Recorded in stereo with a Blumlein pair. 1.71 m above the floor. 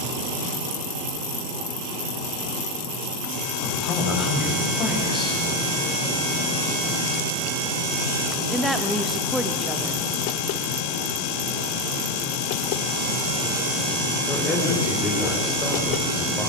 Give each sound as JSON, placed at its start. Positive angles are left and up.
{"t": 3.6, "sound": "a man speaking", "azimuth_deg": 30, "distance_m": 8.5}
{"t": 8.5, "sound": "a woman speaking", "azimuth_deg": -5, "distance_m": 3.0}
{"t": 14.3, "sound": "a man speaking", "azimuth_deg": 15, "distance_m": 7.5}